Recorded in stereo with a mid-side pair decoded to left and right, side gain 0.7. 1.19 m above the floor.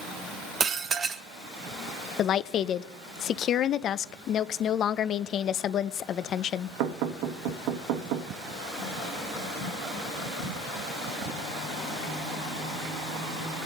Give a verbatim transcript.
The light faded. Secure in the dusk, Noakes no longer maintained a semblance of attention.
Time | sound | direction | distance
0.6 | dishes clattering | 25° right | 0.8 m
2.2 | a woman speaking | 45° left | 0.5 m
6.8 | knocking | 65° right | 1.1 m